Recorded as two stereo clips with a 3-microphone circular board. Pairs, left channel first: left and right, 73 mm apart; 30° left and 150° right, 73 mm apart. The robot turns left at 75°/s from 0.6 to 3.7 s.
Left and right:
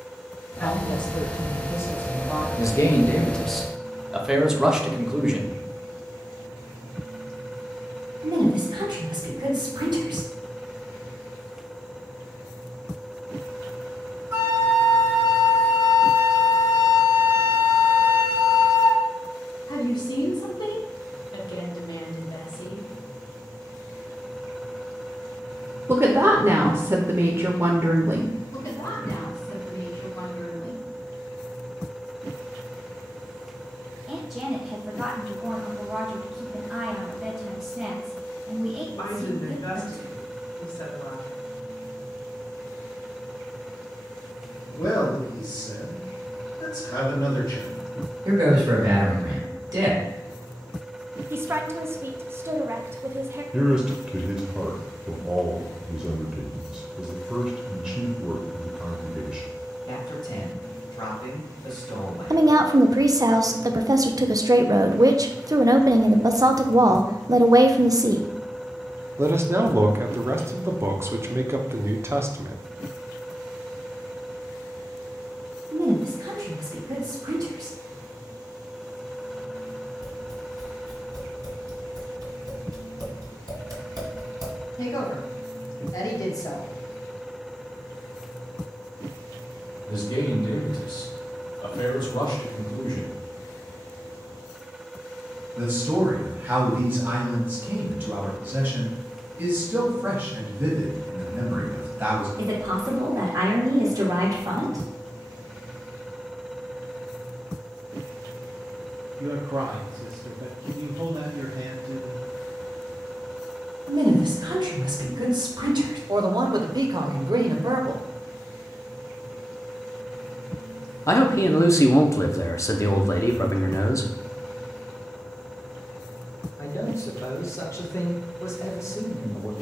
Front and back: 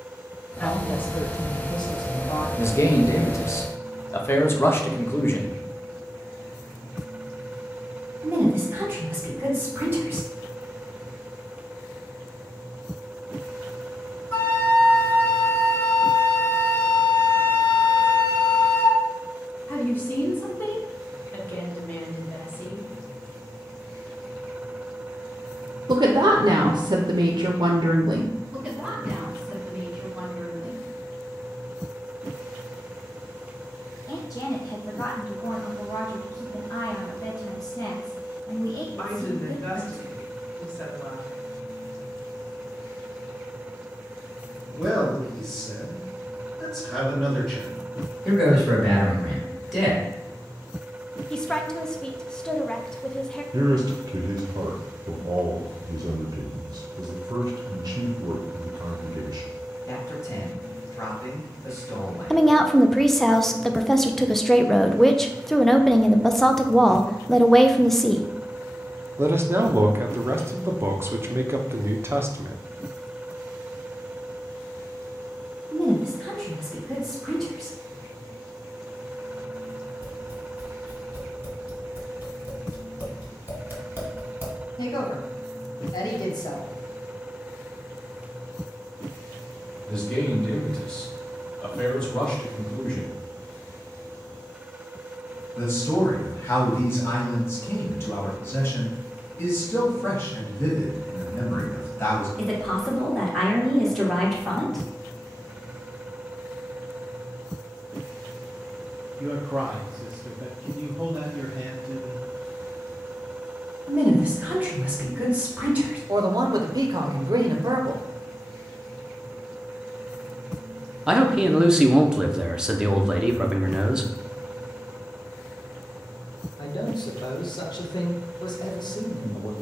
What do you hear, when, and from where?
0.6 s a woman speaking: 125° left, 0.9 m; by 2.5 s 15° right, 0.9 m
2.6 s a man speaking: 75° left, 0.7 m; by 5.5 s 10° right, 0.7 m
8.2 s a woman speaking: 90° right, 1.5 m
14.3 s a flute: 30° right, 1.8 m
19.7 s a woman speaking: 95° left, 1.0 m
25.9 s a woman speaking: 145° right, 0.5 m
28.5 s a woman speaking: 130° left, 1.8 m
34.1 s a woman speaking: 10° right, 1.3 m
39.0 s a woman speaking: 100° left, 1.9 m
44.7 s a man speaking: 115° left, 1.8 m
48.2 s a man speaking: 60° right, 1.6 m
51.3 s a woman speaking: 45° right, 0.6 m
53.5 s a man speaking: 175° right, 0.7 m
59.9 s a man speaking: 75° left, 1.8 m
62.3 s a woman speaking: 55° right, 0.5 m
69.2 s a man speaking: 115° right, 0.5 m
75.7 s a woman speaking: 55° right, 0.8 m
80.0 s tapping: 95° right, 1.7 m
84.8 s a woman speaking: 55° left, 1.3 m
89.9 s a man speaking: 105° left, 1.6 m
95.6 s a man speaking: 25° right, 1.5 m
102.4 s a woman speaking: 55° right, 1.5 m
109.2 s a man speaking: 70° right, 0.6 m
113.9 s a woman speaking: 80° right, 1.3 m
116.1 s a man speaking: 120° right, 0.7 m
121.1 s a man speaking: 130° left, 0.6 m
126.6 s a man speaking: 40° left, 0.9 m